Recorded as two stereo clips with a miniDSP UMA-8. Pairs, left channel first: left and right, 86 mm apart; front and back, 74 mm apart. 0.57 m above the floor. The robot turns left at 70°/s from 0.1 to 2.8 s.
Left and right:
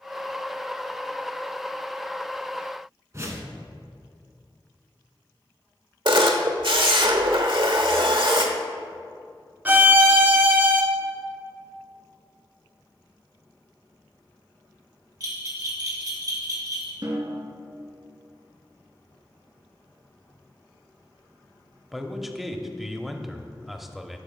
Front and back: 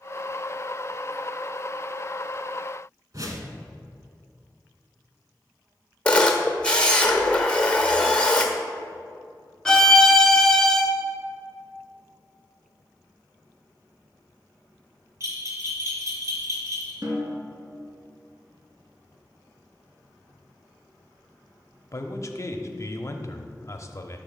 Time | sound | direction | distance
3.1 | a whoosh | 140° right | 1.2 m
6.0 | a camera shutter | 75° right | 1.1 m
9.7 | a violin | 65° right | 0.9 m
15.2 | a bell | 135° right | 2.5 m
17.0 | a snare drum | 130° right | 2.5 m
21.9 | a man speaking | straight ahead | 0.8 m